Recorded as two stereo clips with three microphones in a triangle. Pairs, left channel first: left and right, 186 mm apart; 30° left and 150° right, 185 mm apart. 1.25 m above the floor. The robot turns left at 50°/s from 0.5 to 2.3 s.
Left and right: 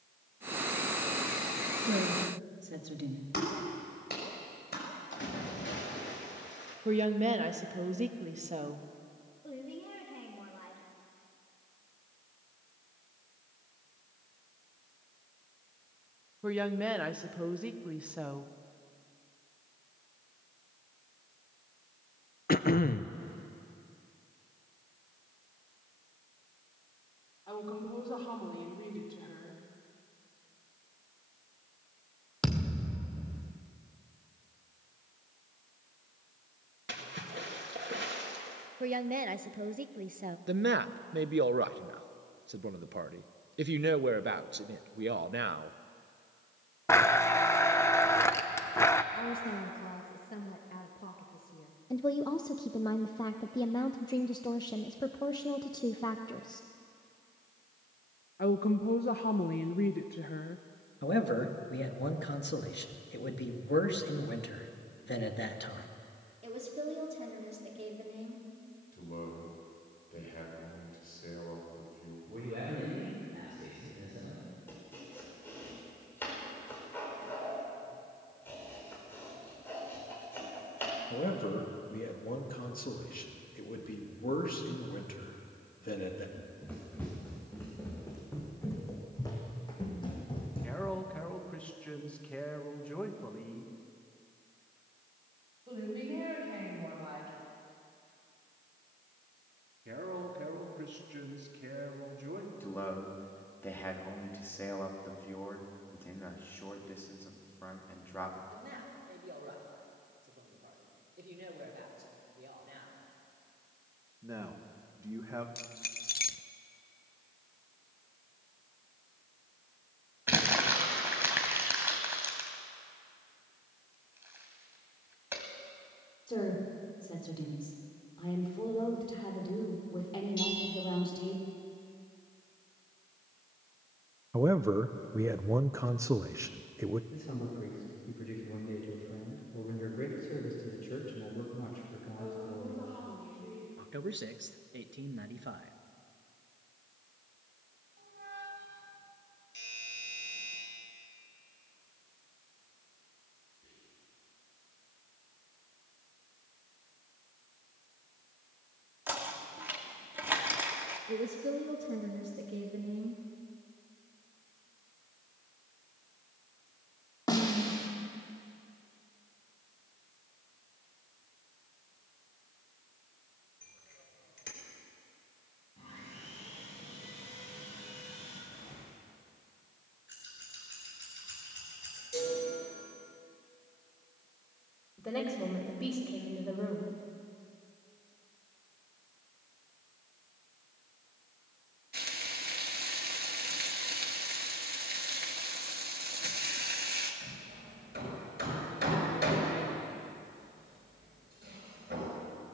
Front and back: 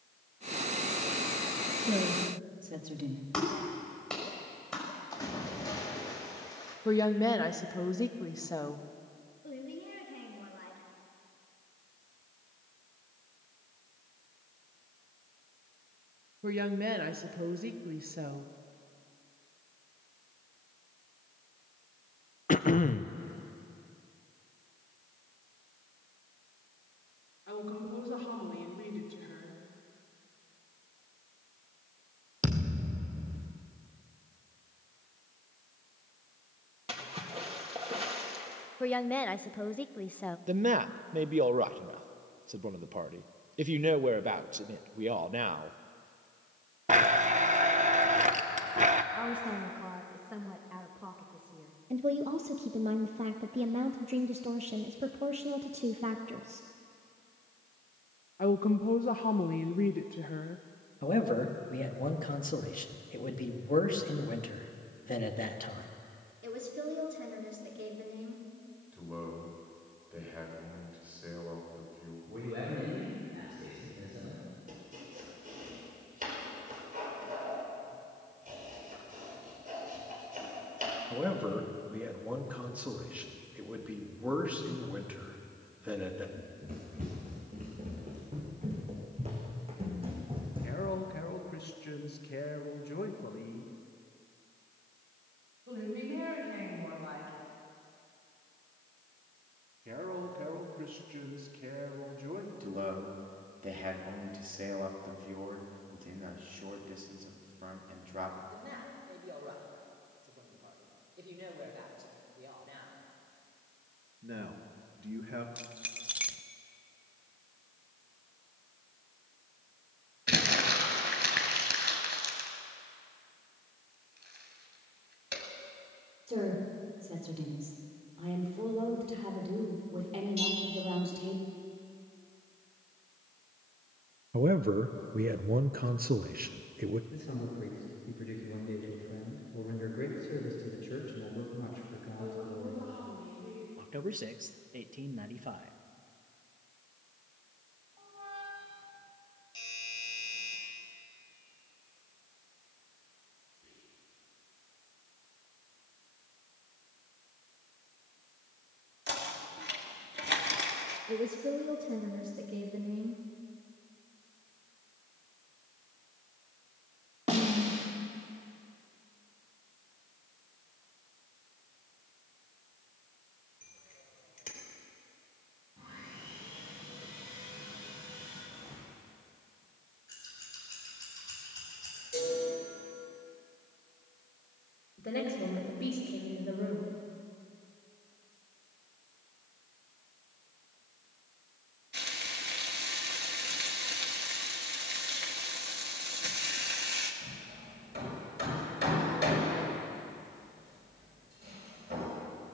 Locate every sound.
1.8 s a woman speaking: 80° right, 1.8 m; by 3.2 s 105° right, 1.8 m
3.3 s a clap: 115° left, 5 m
5.1 s a splash: 100° left, 3 m
6.8 s a woman speaking: 40° right, 1.1 m
9.4 s a woman speaking: 35° left, 2.5 m
16.4 s a woman speaking: 175° right, 1.0 m
22.5 s throat clearing: 65° left, 0.6 m
27.5 s a woman speaking: 25° left, 3.5 m
32.4 s a thud: 175° left, 2.0 m
36.9 s a splash: 90° right, 2 m
38.8 s a woman speaking: 50° right, 0.6 m
40.5 s a man speaking: 100° right, 0.5 m
46.9 s a blender: 165° left, 0.8 m
49.1 s a woman speaking: 130° left, 1.5 m
51.9 s a woman speaking: 160° left, 0.8 m
58.4 s a woman speaking: 65° left, 0.6 m
61.0 s a man speaking: 75° left, 1.5 m
66.4 s a woman speaking: 145° right, 3.5 m
68.9 s a man speaking: 130° left, 5 m
72.3 s a man speaking: 135° right, 5 m
74.7 s chopping: 170° left, 5 m
81.1 s a man speaking: 130° left, 2.5 m
86.4 s running footsteps: 170° left, 5.5 m; by 91.0 s 145° left, 3.5 m
90.6 s a man speaking: 5° left, 1.7 m
95.7 s a woman speaking: 155° right, 7 m
99.8 s a man speaking: 110° right, 2.5 m
102.6 s a man speaking: 170° left, 2.5 m
108.5 s a man speaking: 125° right, 4.5 m
114.2 s a man speaking: 165° right, 1.7 m
115.6 s keys jangling: 130° left, 0.5 m
120.3 s crumpling: 170° right, 2.5 m
126.3 s a woman speaking: 155° left, 3.5 m
130.4 s a bell: 155° left, 1.7 m
134.3 s a man speaking: 165° right, 0.6 m
137.1 s a man speaking: 55° left, 4 m
142.2 s a woman speaking: 165° left, 5.5 m
143.8 s a man speaking: 105° right, 1.0 m
148.0 s a squeak: 95° right, 2.0 m
149.5 s a doorbell: 95° left, 8 m
153.6 s whispering: 155° left, 9 m
159.1 s knocking: 170° right, 1.8 m
161.1 s a woman speaking: 110° right, 1.7 m
167.3 s a snare drum: 160° left, 3 m
173.6 s a bicycle bell: 75° left, 3.5 m
175.8 s sawing: 145° left, 7.5 m
178.5 s tearing paper: 140° left, 8.5 m
180.1 s scissors: 100° left, 9.5 m
182.1 s a chime: 65° left, 5 m
185.0 s a woman speaking: 20° left, 3 m
191.9 s frying: 120° right, 1.7 m
197.2 s hammering: 120° right, 6.5 m